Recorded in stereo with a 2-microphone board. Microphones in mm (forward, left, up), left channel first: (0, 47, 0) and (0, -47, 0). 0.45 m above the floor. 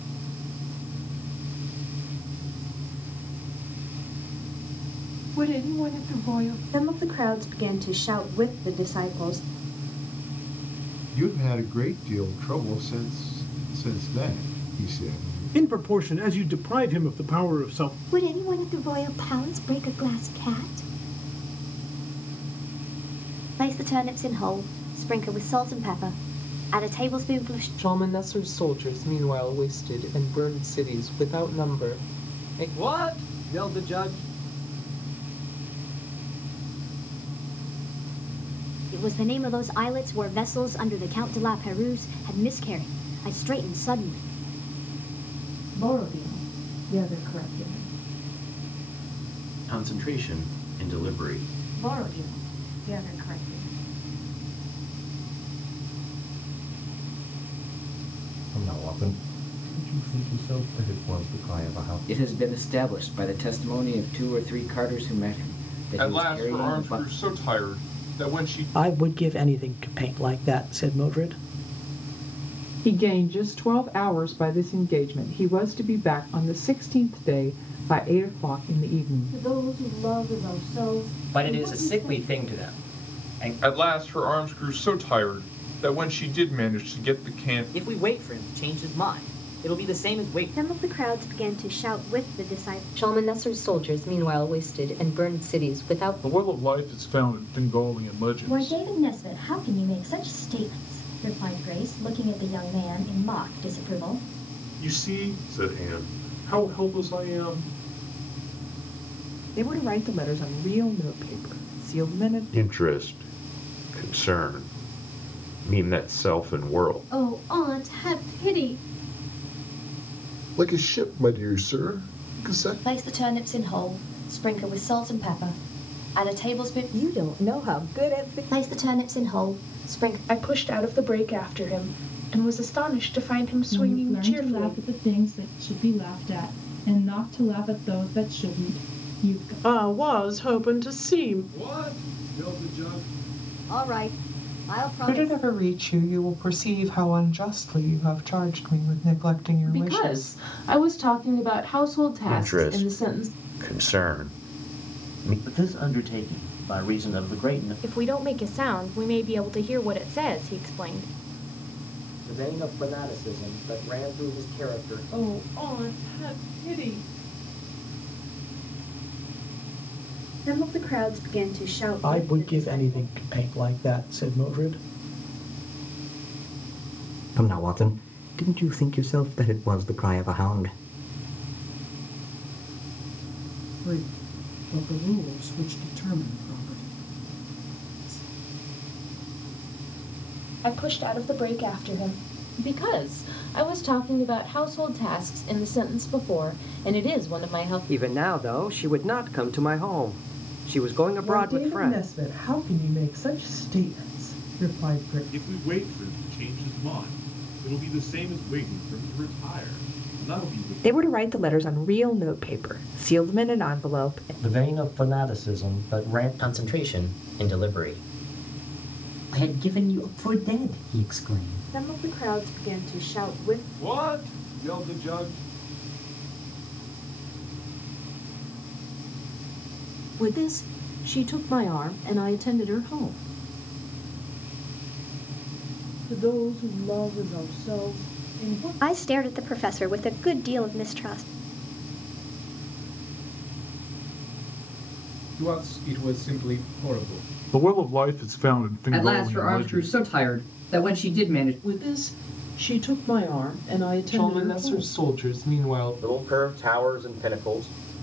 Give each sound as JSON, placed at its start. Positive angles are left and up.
{"t": 5.4, "sound": "a woman speaking", "side_deg": 25, "distance_m": 4.0}
{"t": 6.7, "sound": "a woman speaking", "side_deg": -50, "distance_m": 2.0}
{"t": 11.1, "sound": "a man speaking", "side_deg": 0, "distance_m": 3.0}
{"t": 15.6, "sound": "a man speaking", "side_deg": -15, "distance_m": 0.9}
{"t": 18.1, "sound": "a woman speaking", "side_deg": 35, "distance_m": 1.3}
{"t": 23.6, "sound": "a woman speaking", "side_deg": -20, "distance_m": 1.1}
{"t": 27.8, "sound": "a woman speaking", "side_deg": 45, "distance_m": 1.5}
{"t": 32.8, "sound": "a man speaking", "side_deg": 20, "distance_m": 1.5}
{"t": 38.9, "sound": "a woman speaking", "side_deg": 20, "distance_m": 0.9}
{"t": 45.8, "sound": "a woman speaking", "side_deg": 45, "distance_m": 3.0}
{"t": 49.7, "sound": "a man speaking", "side_deg": 20, "distance_m": 4.5}
{"t": 51.8, "sound": "a woman speaking", "side_deg": 10, "distance_m": 4.0}
{"t": 58.5, "sound": "a man speaking", "side_deg": -5, "distance_m": 2.5}
{"t": 62.1, "sound": "a man speaking", "side_deg": 20, "distance_m": 3.0}
{"t": 66.0, "sound": "a man speaking", "side_deg": 55, "distance_m": 3.0}
{"t": 68.8, "sound": "a man speaking", "side_deg": -5, "distance_m": 0.8}
{"t": 72.8, "sound": "a woman speaking", "side_deg": 25, "distance_m": 1.1}
{"t": 79.3, "sound": "a woman speaking", "side_deg": 20, "distance_m": 3.0}
{"t": 81.3, "sound": "a man speaking", "side_deg": 15, "distance_m": 3.0}
{"t": 83.6, "sound": "a man speaking", "side_deg": 10, "distance_m": 2.5}
{"t": 87.7, "sound": "a man speaking", "side_deg": 25, "distance_m": 1.6}
{"t": 90.6, "sound": "a woman speaking", "side_deg": -15, "distance_m": 1.3}
{"t": 93.0, "sound": "a woman speaking", "side_deg": 15, "distance_m": 1.8}
{"t": 96.2, "sound": "a man speaking", "side_deg": 55, "distance_m": 1.8}
{"t": 98.5, "sound": "a woman speaking", "side_deg": 45, "distance_m": 4.0}
{"t": 104.8, "sound": "a man speaking", "side_deg": 35, "distance_m": 6.0}
{"t": 109.6, "sound": "a woman speaking", "side_deg": 30, "distance_m": 1.2}
{"t": 112.5, "sound": "a man speaking", "side_deg": 25, "distance_m": 1.1}
{"t": 117.1, "sound": "a woman speaking", "side_deg": 40, "distance_m": 3.5}
{"t": 120.6, "sound": "a man speaking", "side_deg": -35, "distance_m": 1.6}
{"t": 122.8, "sound": "a woman speaking", "side_deg": 65, "distance_m": 2.5}
{"t": 126.9, "sound": "a woman speaking", "side_deg": -30, "distance_m": 1.1}
{"t": 128.5, "sound": "a woman speaking", "side_deg": -45, "distance_m": 1.7}
{"t": 130.3, "sound": "a woman speaking", "side_deg": 5, "distance_m": 2.5}
{"t": 133.7, "sound": "a woman speaking", "side_deg": 45, "distance_m": 6.0}
{"t": 139.6, "sound": "a woman speaking", "side_deg": 5, "distance_m": 1.2}
{"t": 141.5, "sound": "a man speaking", "side_deg": 45, "distance_m": 6.0}
{"t": 143.7, "sound": "a woman speaking", "side_deg": 35, "distance_m": 1.0}
{"t": 145.1, "sound": "a woman speaking", "side_deg": 60, "distance_m": 2.5}
{"t": 149.7, "sound": "a woman speaking", "side_deg": 45, "distance_m": 4.0}
{"t": 152.3, "sound": "a man speaking", "side_deg": -30, "distance_m": 1.2}
{"t": 155.4, "sound": "a man speaking", "side_deg": 40, "distance_m": 3.0}
{"t": 157.8, "sound": "a woman speaking", "side_deg": -5, "distance_m": 1.2}
{"t": 162.2, "sound": "a man speaking", "side_deg": 40, "distance_m": 4.5}
{"t": 165.1, "sound": "a woman speaking", "side_deg": 25, "distance_m": 3.0}
{"t": 170.5, "sound": "a woman speaking", "side_deg": 35, "distance_m": 6.0}
{"t": 172.0, "sound": "a man speaking", "side_deg": 50, "distance_m": 2.0}
{"t": 177.4, "sound": "a man speaking", "side_deg": 25, "distance_m": 1.0}
{"t": 183.8, "sound": "a man speaking", "side_deg": 30, "distance_m": 4.5}
{"t": 190.6, "sound": "a woman speaking", "side_deg": 65, "distance_m": 2.5}
{"t": 192.6, "sound": "a woman speaking", "side_deg": 55, "distance_m": 2.0}
{"t": 197.9, "sound": "a man speaking", "side_deg": -20, "distance_m": 0.9}
{"t": 201.2, "sound": "a woman speaking", "side_deg": -30, "distance_m": 1.7}
{"t": 205.3, "sound": "a man speaking", "side_deg": 10, "distance_m": 5.0}
{"t": 210.8, "sound": "a woman speaking", "side_deg": 15, "distance_m": 0.9}
{"t": 214.4, "sound": "a man speaking", "side_deg": 5, "distance_m": 3.5}
{"t": 216.4, "sound": "a man speaking", "side_deg": 55, "distance_m": 1.9}
{"t": 219.3, "sound": "a man speaking", "side_deg": 45, "distance_m": 3.5}
{"t": 221.7, "sound": "a woman speaking", "side_deg": 45, "distance_m": 1.9}
{"t": 223.8, "sound": "a man speaking", "side_deg": 20, "distance_m": 3.0}
{"t": 230.2, "sound": "a woman speaking", "side_deg": 30, "distance_m": 1.5}
{"t": 236.1, "sound": "a woman speaking", "side_deg": 25, "distance_m": 6.0}
{"t": 238.8, "sound": "a woman speaking", "side_deg": 5, "distance_m": 0.8}
{"t": 245.4, "sound": "a man speaking", "side_deg": 15, "distance_m": 5.5}
{"t": 247.5, "sound": "a man speaking", "side_deg": 25, "distance_m": 0.9}
{"t": 248.9, "sound": "a man speaking", "side_deg": 20, "distance_m": 5.0}
{"t": 251.6, "sound": "a woman speaking", "side_deg": 40, "distance_m": 5.5}
{"t": 254.1, "sound": "a woman speaking", "side_deg": 60, "distance_m": 2.5}
{"t": 256.0, "sound": "a man speaking", "side_deg": -45, "distance_m": 1.7}